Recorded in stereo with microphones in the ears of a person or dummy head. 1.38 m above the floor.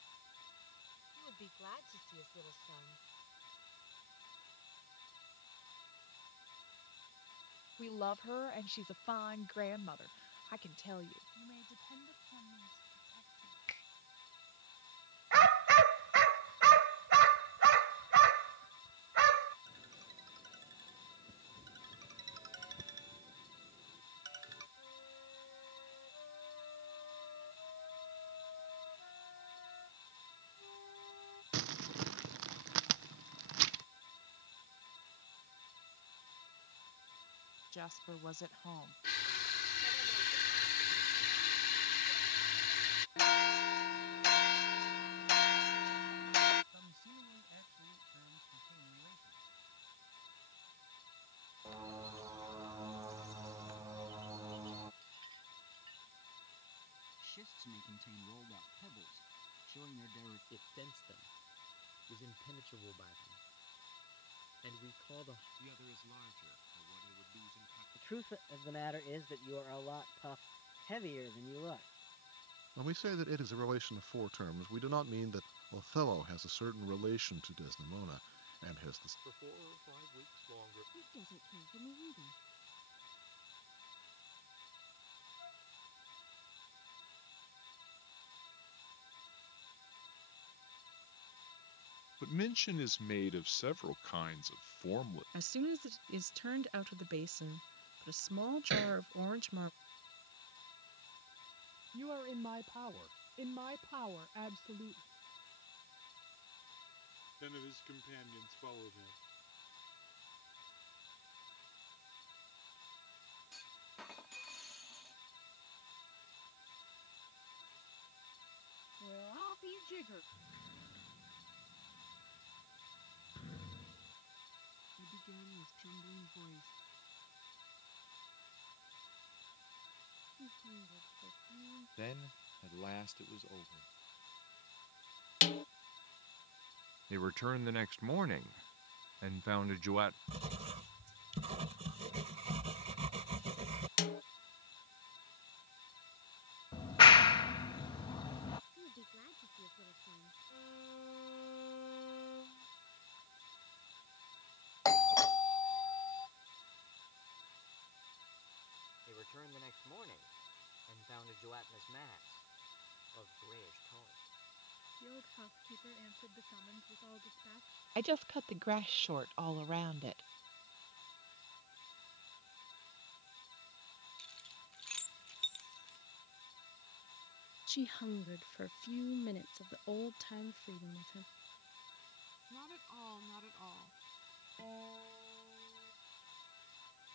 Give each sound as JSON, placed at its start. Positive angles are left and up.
{"t": 1.2, "sound": "a woman speaking", "side_deg": 80}
{"t": 7.8, "sound": "a woman speaking", "side_deg": 45}
{"t": 11.3, "sound": "a woman speaking", "side_deg": 70}
{"t": 13.7, "sound": "a finger snap", "side_deg": 15}
{"t": 15.3, "sound": "a dog barking", "side_deg": -60}
{"t": 19.7, "sound": "a ringtone", "side_deg": -25}
{"t": 24.8, "sound": "a flute", "side_deg": 80}
{"t": 31.5, "sound": "crumpling", "side_deg": -70}
{"t": 37.7, "sound": "a woman speaking", "side_deg": 80}
{"t": 39.0, "sound": "crushing", "side_deg": 45}
{"t": 43.2, "sound": "a bell", "side_deg": 50}
{"t": 46.7, "sound": "a man speaking", "side_deg": -75}
{"t": 51.6, "sound": "a bird", "side_deg": -15}
{"t": 55.0, "sound": "a clink", "side_deg": -25}
{"t": 57.2, "sound": "a man speaking", "side_deg": 15}
{"t": 60.5, "sound": "a man speaking", "side_deg": 25}
{"t": 65.6, "sound": "a man speaking", "side_deg": -60}
{"t": 68.0, "sound": "a man speaking", "side_deg": 10}
{"t": 72.8, "sound": "a man speaking", "side_deg": -85}
{"t": 79.2, "sound": "a man speaking", "side_deg": -55}
{"t": 80.9, "sound": "a woman speaking", "side_deg": 20}
{"t": 85.4, "sound": "a flute", "side_deg": 70}
{"t": 92.2, "sound": "a man speaking", "side_deg": 60}
{"t": 95.3, "sound": "a woman speaking", "side_deg": -70}
{"t": 98.7, "sound": "hammering", "side_deg": -70}
{"t": 101.9, "sound": "a woman speaking", "side_deg": -25}
{"t": 107.4, "sound": "a man speaking", "side_deg": 60}
{"t": 113.5, "sound": "a clunk", "side_deg": 0}
{"t": 119.0, "sound": "a woman speaking", "side_deg": 50}
{"t": 120.3, "sound": "a sliding door", "side_deg": 30}
{"t": 125.0, "sound": "a woman speaking", "side_deg": 75}
{"t": 130.3, "sound": "a woman speaking", "side_deg": -25}
{"t": 132.0, "sound": "a man speaking", "side_deg": 45}
{"t": 135.4, "sound": "a snare drum", "side_deg": 35}
{"t": 137.1, "sound": "a man speaking", "side_deg": -60}
{"t": 140.3, "sound": "writing", "side_deg": -35}
{"t": 144.0, "sound": "a snare drum", "side_deg": 45}
{"t": 146.7, "sound": "a clap", "side_deg": 25}
{"t": 148.8, "sound": "a woman speaking", "side_deg": 40}
{"t": 150.5, "sound": "a violin", "side_deg": 75}
{"t": 154.8, "sound": "a doorbell", "side_deg": 15}
{"t": 159.1, "sound": "a man speaking", "side_deg": 15}
{"t": 165.0, "sound": "a woman speaking", "side_deg": 10}
{"t": 167.9, "sound": "a woman speaking", "side_deg": -35}
{"t": 174.2, "sound": "keys jangling", "side_deg": 5}
{"t": 177.7, "sound": "a woman speaking", "side_deg": 50}
{"t": 182.5, "sound": "a woman speaking", "side_deg": -5}
{"t": 184.6, "sound": "a guitar", "side_deg": -20}